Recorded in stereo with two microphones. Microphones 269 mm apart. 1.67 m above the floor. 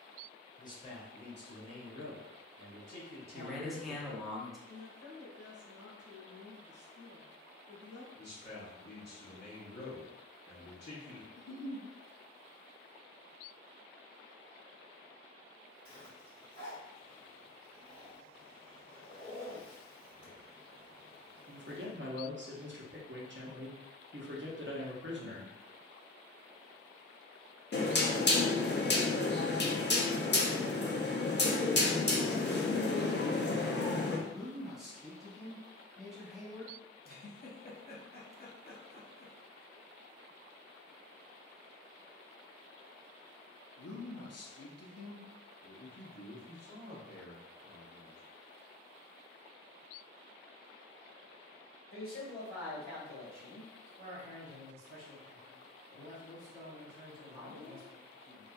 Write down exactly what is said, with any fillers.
This path leads to the main road, and will take you to town. Ran his hand along. This path leads to the main road, and will take you. You forget, my love, said Mister Pickwick gently. You forget that I am a prisoner. Speak to him? What would you do if you saw a bear? To simplify calculation, Squire handed him the special pen, and left Bluestone and returned to the house.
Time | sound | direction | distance
0.6 | a man speaking | 15° left (ahead or behind) | 0.9 m
3.3 | a man speaking | centre (ahead or behind) | 0.7 m
4.7 | a woman speaking | 65° left (ahead or behind) | 0.8 m
8.2 | a man speaking | 40° left (ahead or behind) | 0.9 m
11.4 | a giggle | 70° left (ahead or behind) | 0.6 m
15.8 | a zipper | 20° left (ahead or behind) | 1.8 m
21.5 | a man speaking | 45° right (ahead or behind) | 0.7 m
27.7 | knocking | 40° left (ahead or behind) | 0.5 m
34.3 | a man speaking | centre (ahead or behind) | 1.4 m
37.0 | a giggle | 35° left (ahead or behind) | 0.5 m
43.8 | a man speaking | 65° left (ahead or behind) | 0.6 m
45.6 | a man speaking | 40° left (ahead or behind) | 1.4 m
51.9 | a man speaking | 50° left (ahead or behind) | 1.6 m
53.9 | a man speaking | 55° left (ahead or behind) | 1.1 m
57.3 | a woman speaking | 10° right (ahead or behind) | 0.7 m